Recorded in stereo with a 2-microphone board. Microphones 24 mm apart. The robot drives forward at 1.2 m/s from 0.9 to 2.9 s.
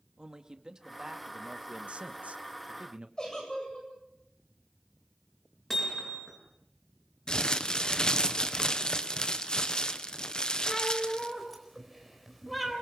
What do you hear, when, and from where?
0.2 s a man speaking: 25° right (ahead or behind), 2.0 m; by 3.1 s 50° right (ahead or behind), 1.1 m
3.2 s a giggle: 30° left (ahead or behind), 7.5 m
5.7 s hammering: 10° left (ahead or behind), 6.5 m
7.3 s crumpling: 30° left (ahead or behind), 1.2 m
10.7 s a cat meowing: centre (ahead or behind), 4 m